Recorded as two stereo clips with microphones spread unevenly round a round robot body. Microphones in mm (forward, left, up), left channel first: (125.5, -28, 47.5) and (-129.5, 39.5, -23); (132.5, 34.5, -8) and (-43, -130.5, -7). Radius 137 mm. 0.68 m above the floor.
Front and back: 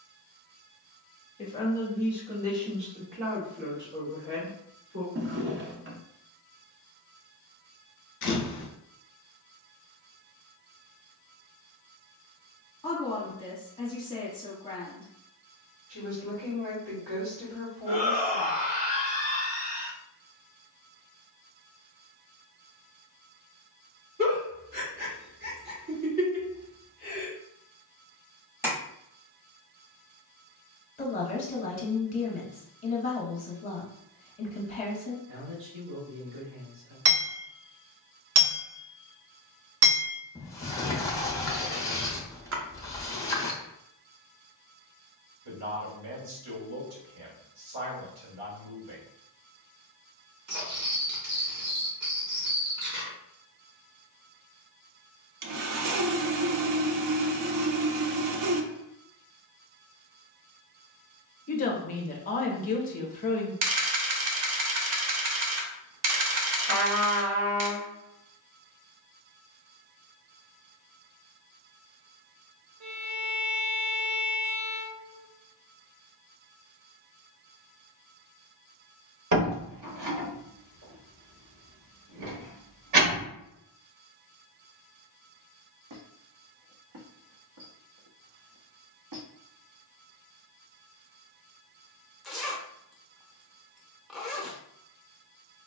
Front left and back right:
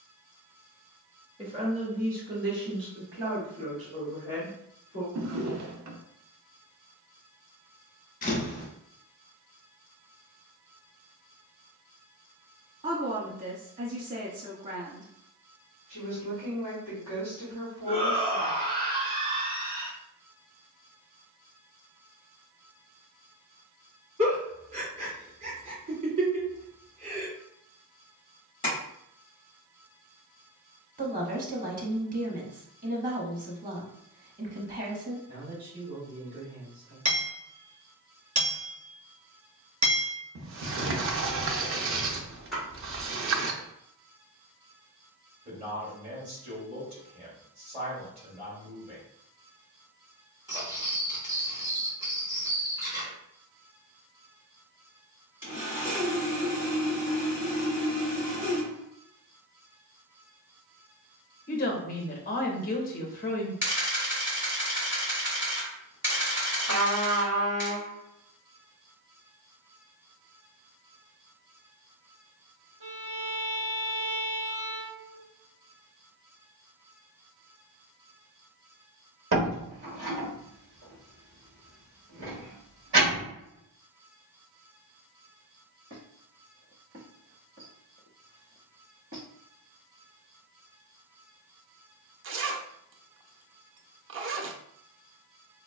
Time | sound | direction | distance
1.4 | a woman speaking | 90° right | 0.9 m
5.2 | a drawer | 155° right | 0.5 m
8.2 | a camera shutter | 15° left | 1.0 m
12.8 | a woman speaking | 95° right | 1.4 m
15.9 | a woman speaking | 175° right | 1.8 m
17.9 | a shout | 160° left | 1.0 m
24.2 | a giggle | 165° right | 1.9 m
28.6 | tapping | 105° left | 1.1 m
31.0 | a woman speaking | 85° right | 1.2 m
35.3 | a man speaking | 165° left | 1.6 m
37.0 | hammering | 155° left | 2.0 m
40.4 | a sliding door | 95° right | 0.6 m
42.5 | a splash | 130° left | 0.7 m
45.5 | a man speaking | 155° left | 1.9 m
50.5 | cutlery clinking | 145° left | 1.6 m
55.4 | sawing | 140° left | 0.5 m
61.5 | a woman speaking | 50° left | 0.8 m
63.6 | a camera shutter | 140° left | 0.9 m
66.7 | a trumpet | 150° right | 1.2 m
72.8 | a violin | 165° right | 1.4 m
79.3 | a door slam | 175° left | 1.9 m
85.9 | a squeak | straight behind | 1.5 m
92.2 | a zipper | 100° right | 0.5 m